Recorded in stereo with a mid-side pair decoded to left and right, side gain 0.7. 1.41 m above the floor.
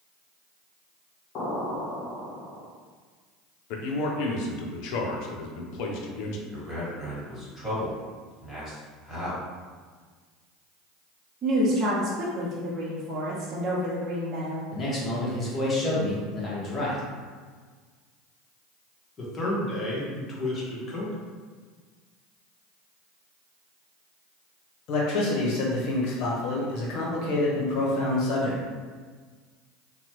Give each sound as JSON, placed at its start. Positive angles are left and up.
{"t": 1.4, "sound": "an explosion", "azimuth_deg": 50, "distance_m": 0.9}
{"t": 3.7, "sound": "a man speaking", "azimuth_deg": 65, "distance_m": 0.6}
{"t": 6.5, "sound": "a man speaking", "azimuth_deg": 0, "distance_m": 1.8}
{"t": 11.4, "sound": "a woman speaking", "azimuth_deg": -35, "distance_m": 0.8}
{"t": 14.7, "sound": "a man speaking", "azimuth_deg": 30, "distance_m": 1.3}
{"t": 19.2, "sound": "a man speaking", "azimuth_deg": 35, "distance_m": 1.1}
{"t": 24.9, "sound": "a man speaking", "azimuth_deg": 60, "distance_m": 1.0}